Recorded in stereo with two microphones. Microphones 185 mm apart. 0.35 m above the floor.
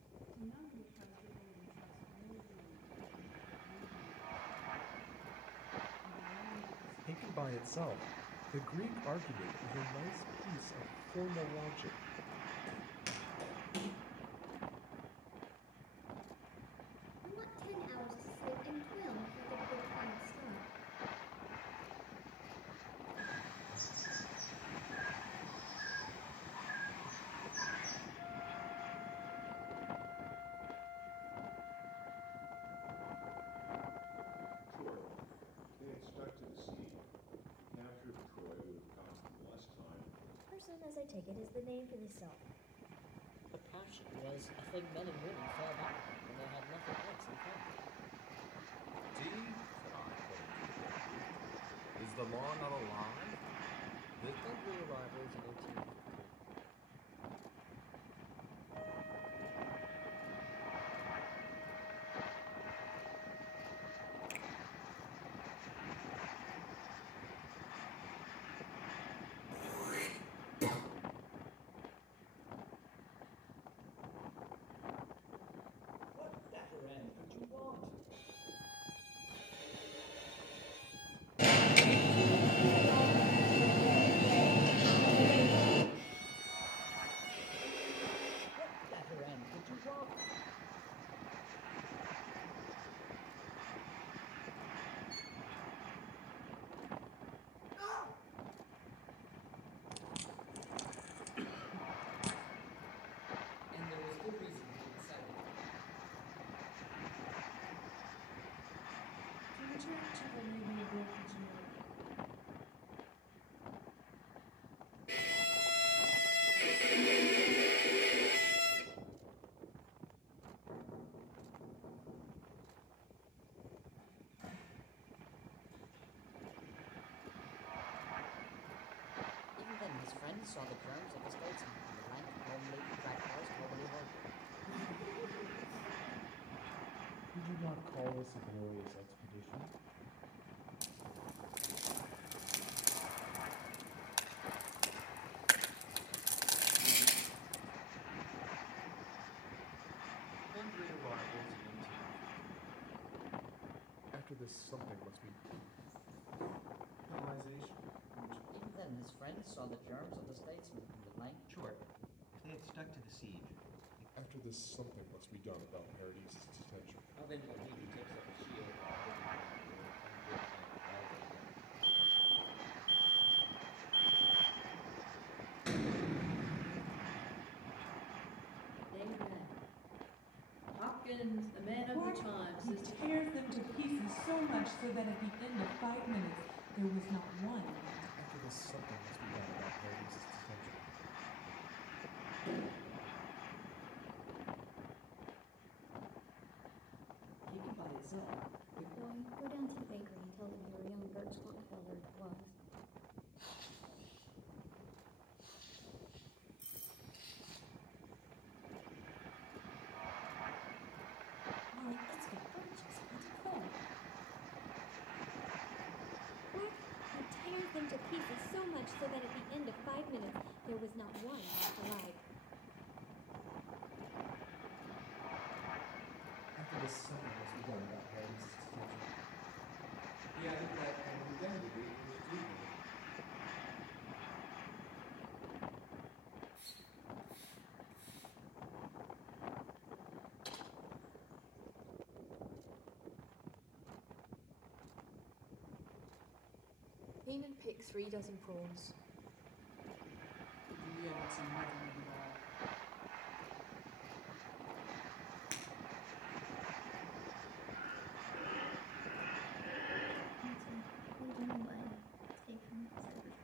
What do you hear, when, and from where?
0.3 s a woman speaking: 40° left (ahead or behind), 3.5 m
7.1 s a man speaking: 10° left (ahead or behind), 1.0 m
12.7 s footsteps: 55° left (ahead or behind), 8 m; by 13.9 s 65° left (ahead or behind), 8 m
17.2 s a woman speaking: 25° left (ahead or behind), 6 m
23.2 s a bird: 10° left (ahead or behind), 1.9 m
28.2 s a flute: 80° left, 5 m
34.7 s a man speaking: 75° left (ahead or behind), 9 m
40.5 s a woman speaking: 15° right (ahead or behind), 1.1 m
43.5 s a man speaking: 30° left (ahead or behind), 1.2 m
49.1 s a man speaking: 15° left (ahead or behind), 1.2 m
54.4 s a man speaking: 25° right (ahead or behind), 0.9 m
58.7 s a flute: 45° left (ahead or behind), 4 m
64.3 s a finger snap: 10° right (ahead or behind), 1.0 m
69.5 s throat clearing: 65° left (ahead or behind), 6 m
76.2 s a man speaking: 35° left (ahead or behind), 7.5 m
78.1 s a violin: 80° left, 6.5 m
81.4 s an alarm: 50° left (ahead or behind), 2 m
85.9 s a violin: 50° left (ahead or behind), 5.5 m
88.6 s a man speaking: 20° left (ahead or behind), 1.1 m
90.2 s a violin: 45° left (ahead or behind), 5 m
95.1 s a violin: 30° left (ahead or behind), 5 m
97.8 s a shout: 20° left (ahead or behind), 3 m
99.9 s chewing: 35° right (ahead or behind), 0.9 m
101.4 s a cough: 10° left (ahead or behind), 3 m
103.7 s a man speaking: 30° left (ahead or behind), 5.5 m
109.5 s a woman speaking: 70° left (ahead or behind), 2.5 m
115.1 s a violin: 75° left (ahead or behind), 1.3 m
120.7 s knocking: 40° left (ahead or behind), 9 m
124.0 s a cupboard door: 45° left (ahead or behind), 6.5 m
129.6 s a man speaking: 25° left (ahead or behind), 1.1 m
134.7 s laughter: 40° left (ahead or behind), 6 m
137.3 s a man speaking: 35° left (ahead or behind), 1.3 m
140.8 s a crack: 20° right (ahead or behind), 1.2 m
146.8 s a rattle: 55° left (ahead or behind), 2 m
150.5 s a man speaking: centre (ahead or behind), 2 m
154.1 s a man speaking: 10° right (ahead or behind), 0.9 m
155.4 s running footsteps: 55° left (ahead or behind), 6 m; by 156.6 s 60° left (ahead or behind), 5 m
157.1 s a man speaking: 30° left (ahead or behind), 3 m
158.5 s a man speaking: 25° left (ahead or behind), 1.7 m
161.5 s a man speaking: 10° left (ahead or behind), 3 m
164.2 s a man speaking: 40° left (ahead or behind), 1.4 m
167.2 s a man speaking: 65° left (ahead or behind), 5 m
171.8 s a fire alarm: 20° left (ahead or behind), 1.8 m
175.7 s an explosion: 5° left (ahead or behind), 1.0 m
178.9 s a woman speaking: 35° left (ahead or behind), 5 m
181.9 s a woman speaking: 25° left (ahead or behind), 2 m
188.2 s a man speaking: 50° left (ahead or behind), 1.3 m
192.5 s an explosion: 45° left (ahead or behind), 3.5 m
197.5 s a man speaking: 75° left (ahead or behind), 6.5 m
199.0 s a woman speaking: 10° left (ahead or behind), 1.8 m
203.4 s breathing: 55° left (ahead or behind), 5 m
206.6 s a doorbell: 45° left (ahead or behind), 3 m
211.7 s a woman speaking: 30° left (ahead or behind), 2.5 m
216.5 s a woman speaking: 30° left (ahead or behind), 0.9 m
221.1 s a zipper: 35° left (ahead or behind), 2 m
226.6 s a man speaking: 75° left (ahead or behind), 7.5 m
230.3 s a man speaking: 75° left (ahead or behind), 6 m
236.6 s a splash: 65° left (ahead or behind), 5 m
240.4 s typing on a keyboard: 25° left (ahead or behind), 4.5 m
247.3 s a woman speaking: 20° right (ahead or behind), 1.0 m
250.7 s a woman speaking: 25° left (ahead or behind), 3 m
255.5 s breaking glass: 85° left, 3 m
257.7 s breathing: 50° left (ahead or behind), 4 m
260.4 s a woman speaking: 10° left (ahead or behind), 4.5 m